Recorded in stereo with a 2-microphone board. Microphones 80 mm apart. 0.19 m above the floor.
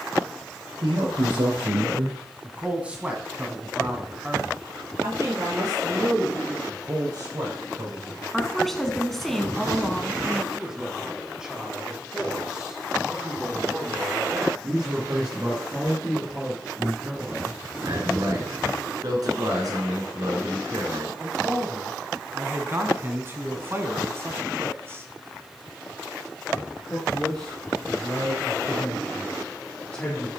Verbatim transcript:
He helped himself to another. A cold sweat covered the brow of Harvey. I think I must have moved. A cold sweat covered the Our course has been the same all along. These were placed about quality apart in color and light. Built a glass on the flood and pyramid. I told her I had got him to a fire with such a place. It was a well explanation.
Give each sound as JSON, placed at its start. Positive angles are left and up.
{"t": 0.8, "sound": "a man speaking", "side_deg": -75, "distance_m": 4.0}
{"t": 2.4, "sound": "a man speaking", "side_deg": -15, "distance_m": 1.5}
{"t": 5.0, "sound": "a woman speaking", "side_deg": -50, "distance_m": 4.5}
{"t": 6.7, "sound": "a man speaking", "side_deg": -50, "distance_m": 5.0}
{"t": 8.3, "sound": "a woman speaking", "side_deg": 5, "distance_m": 1.4}
{"t": 10.5, "sound": "a man speaking", "side_deg": -10, "distance_m": 4.0}
{"t": 14.6, "sound": "a man speaking", "side_deg": -45, "distance_m": 2.5}
{"t": 17.8, "sound": "a man speaking", "side_deg": -50, "distance_m": 2.5}
{"t": 21.2, "sound": "a man speaking", "side_deg": -30, "distance_m": 1.4}
{"t": 26.9, "sound": "a man speaking", "side_deg": 20, "distance_m": 3.0}